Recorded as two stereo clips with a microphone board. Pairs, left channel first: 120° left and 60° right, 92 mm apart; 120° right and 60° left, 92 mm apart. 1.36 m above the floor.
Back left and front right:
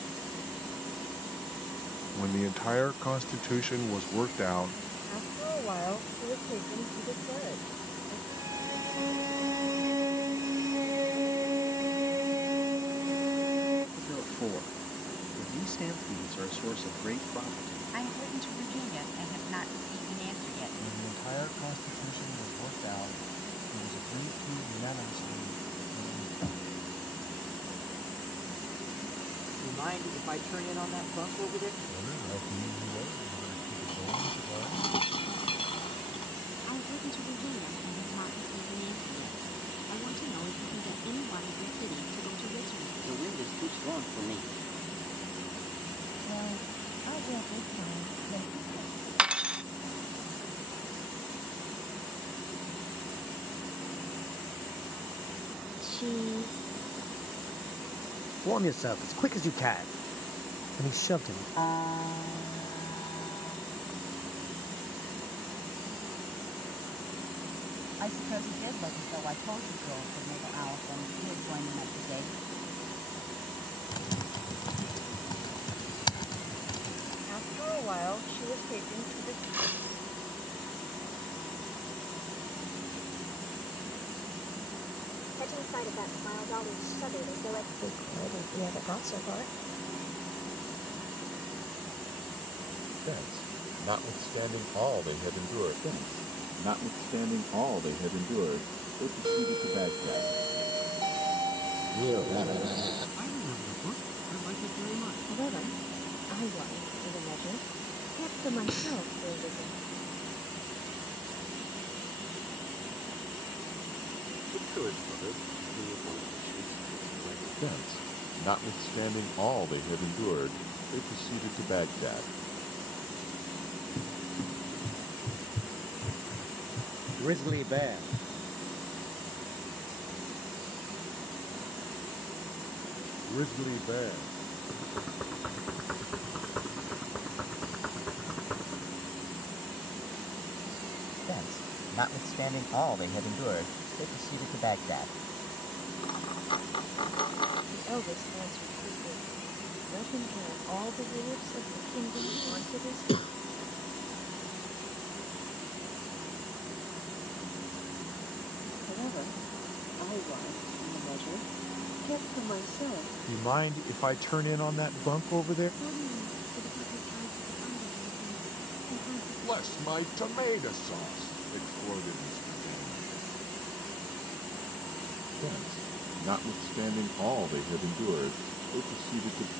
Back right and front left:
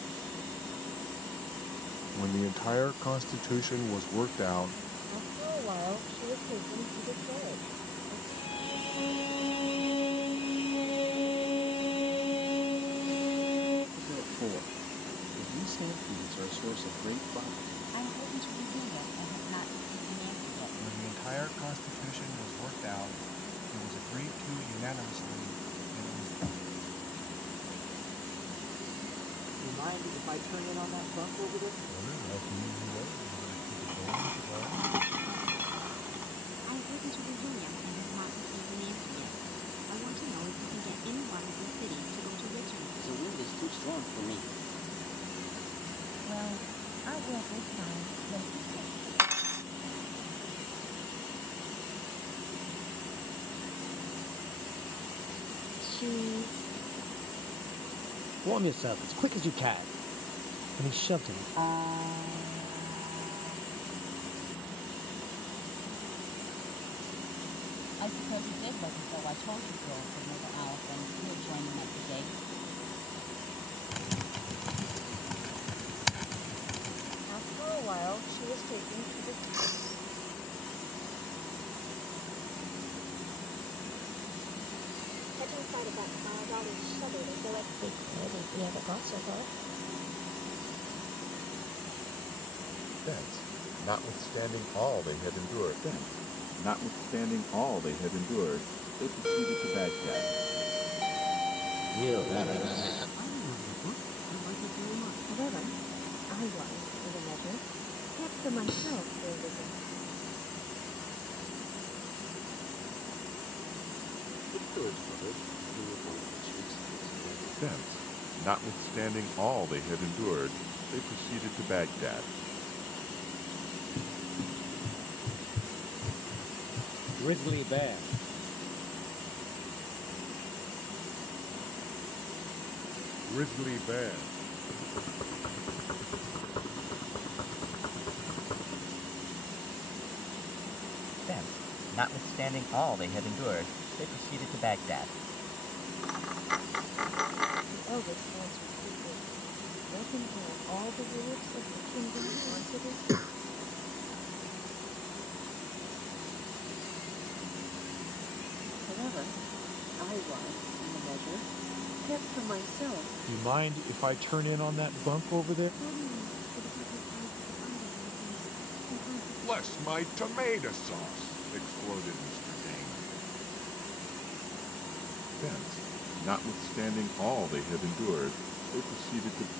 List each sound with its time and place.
2.1 s a man speaking: 160° right
5.1 s a woman speaking: 60° left
8.3 s a violin: 115° right
14.0 s a man speaking: 40° left
17.9 s a woman speaking: 150° right
20.8 s a man speaking: 155° left
26.4 s knocking: 170° left
29.6 s a man speaking: 30° left
31.8 s a man speaking: 170° right
33.9 s dishes clattering: 130° left
36.7 s a woman speaking: 85° left
43.0 s a man speaking: 130° right
46.3 s a woman speaking: 145° left
49.2 s cutlery clinking: 15° left
55.8 s a woman speaking: 145° right
58.5 s a man speaking: 65° left
61.6 s a piano: 85° left
68.0 s a woman speaking: 120° right
73.9 s typing on a keyboard: 150° left
77.3 s a woman speaking: 165° right
79.4 s a dropped coin: 10° left
85.4 s a woman speaking: 65° left
87.8 s a woman speaking: 65° left
93.1 s a man speaking: 85° right
95.8 s a man speaking: 55° right
99.2 s a doorbell: 25° right
103.2 s a man speaking: 155° right
105.3 s a woman speaking: straight behind
108.7 s breathing: 150° right
114.5 s a man speaking: 130° right
117.6 s a man speaking: 130° left
124.0 s a cupboard door: 170° right
127.2 s a man speaking: 105° right
133.3 s a man speaking: 155° left
134.7 s knocking: 150° right
141.3 s a man speaking: 165° left
146.0 s a dropped coin: 145° left
147.7 s a woman speaking: 150° right
152.2 s breathing: 115° left
158.9 s a woman speaking: 125° left
163.3 s a man speaking: 80° left
165.8 s a woman speaking: 170° right
169.4 s a man speaking: 160° left
175.4 s a man speaking: 30° right